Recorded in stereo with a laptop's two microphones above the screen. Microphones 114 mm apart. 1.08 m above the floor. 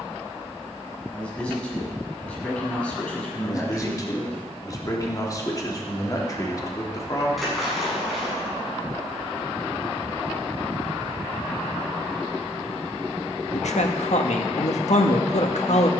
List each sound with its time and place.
1.1 s a man speaking: 10° left (ahead or behind), 7 m
3.4 s a man speaking: 30° left (ahead or behind), 3 m
7.4 s a splash: centre (ahead or behind), 7.5 m
13.5 s a man speaking: 80° left, 1.5 m